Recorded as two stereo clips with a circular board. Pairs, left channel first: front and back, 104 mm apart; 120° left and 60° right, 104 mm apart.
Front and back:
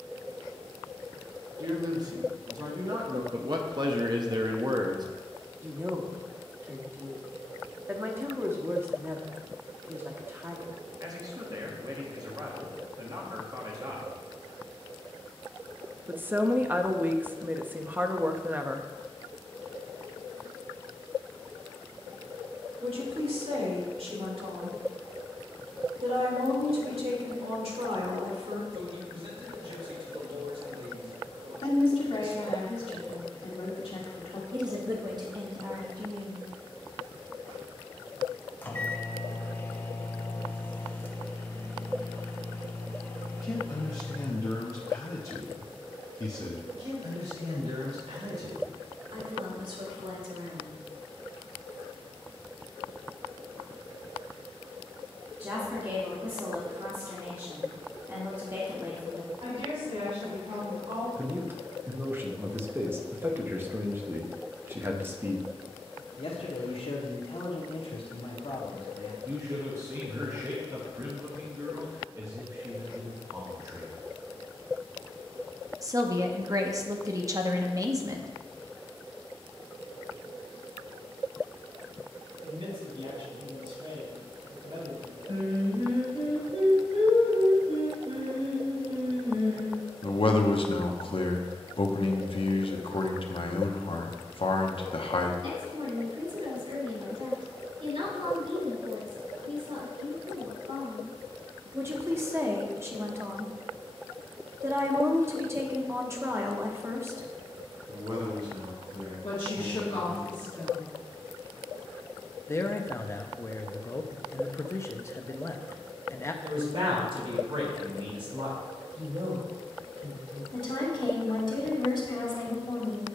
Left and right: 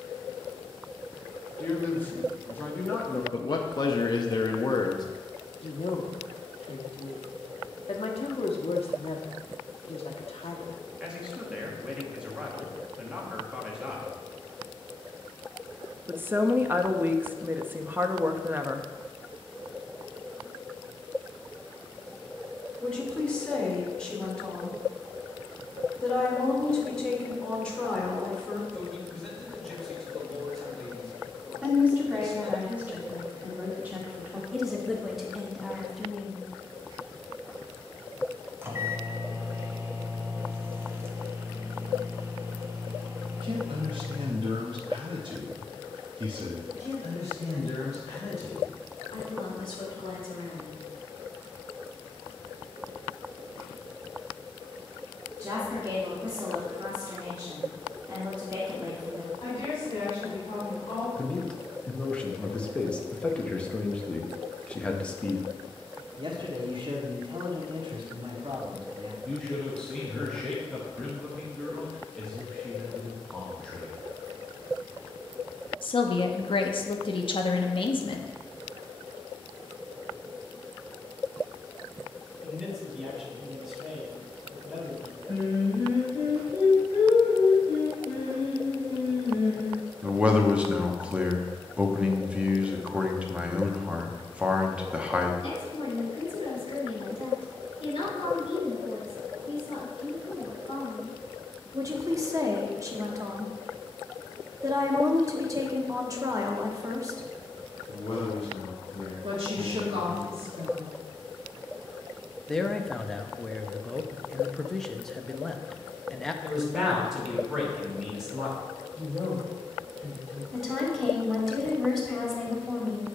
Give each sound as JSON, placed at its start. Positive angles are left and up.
{"t": 1.6, "sound": "a man speaking", "azimuth_deg": 180, "distance_m": 1.1}
{"t": 3.3, "sound": "a man speaking", "azimuth_deg": 150, "distance_m": 0.6}
{"t": 5.6, "sound": "a woman speaking", "azimuth_deg": 115, "distance_m": 1.0}
{"t": 11.0, "sound": "a man speaking", "azimuth_deg": -140, "distance_m": 1.3}
{"t": 16.1, "sound": "a woman speaking", "azimuth_deg": -120, "distance_m": 0.5}
{"t": 22.8, "sound": "a woman speaking", "azimuth_deg": -160, "distance_m": 2.0}
{"t": 28.7, "sound": "a man speaking", "azimuth_deg": -155, "distance_m": 2.5}
{"t": 31.6, "sound": "a woman speaking", "azimuth_deg": 15, "distance_m": 2.0}
{"t": 34.5, "sound": "a woman speaking", "azimuth_deg": -150, "distance_m": 0.8}
{"t": 38.6, "sound": "a microwave", "azimuth_deg": -35, "distance_m": 0.7}
{"t": 43.3, "sound": "a man speaking", "azimuth_deg": -45, "distance_m": 0.8}
{"t": 46.7, "sound": "a man speaking", "azimuth_deg": 175, "distance_m": 2.5}
{"t": 49.1, "sound": "a woman speaking", "azimuth_deg": 155, "distance_m": 2.5}
{"t": 55.4, "sound": "a woman speaking", "azimuth_deg": -125, "distance_m": 1.4}
{"t": 59.4, "sound": "a woman speaking", "azimuth_deg": 155, "distance_m": 3.0}
{"t": 61.2, "sound": "a man speaking", "azimuth_deg": 180, "distance_m": 0.7}
{"t": 66.2, "sound": "a man speaking", "azimuth_deg": -20, "distance_m": 1.3}
{"t": 69.2, "sound": "a man speaking", "azimuth_deg": -165, "distance_m": 1.0}
{"t": 75.8, "sound": "a woman speaking", "azimuth_deg": 130, "distance_m": 0.8}
{"t": 82.4, "sound": "a man speaking", "azimuth_deg": -150, "distance_m": 3.0}
{"t": 85.3, "sound": "singing", "azimuth_deg": 160, "distance_m": 3.5}
{"t": 90.0, "sound": "a man speaking", "azimuth_deg": 20, "distance_m": 0.8}
{"t": 95.4, "sound": "a woman speaking", "azimuth_deg": 150, "distance_m": 3.0}
{"t": 101.7, "sound": "a woman speaking", "azimuth_deg": -115, "distance_m": 1.0}
{"t": 107.9, "sound": "a man speaking", "azimuth_deg": 145, "distance_m": 2.5}
{"t": 109.2, "sound": "a woman speaking", "azimuth_deg": -40, "distance_m": 1.6}
{"t": 112.5, "sound": "a man speaking", "azimuth_deg": 40, "distance_m": 0.6}
{"t": 116.4, "sound": "a man speaking", "azimuth_deg": -150, "distance_m": 2.5}
{"t": 119.0, "sound": "a woman speaking", "azimuth_deg": -175, "distance_m": 3.0}
{"t": 120.5, "sound": "a woman speaking", "azimuth_deg": 30, "distance_m": 2.0}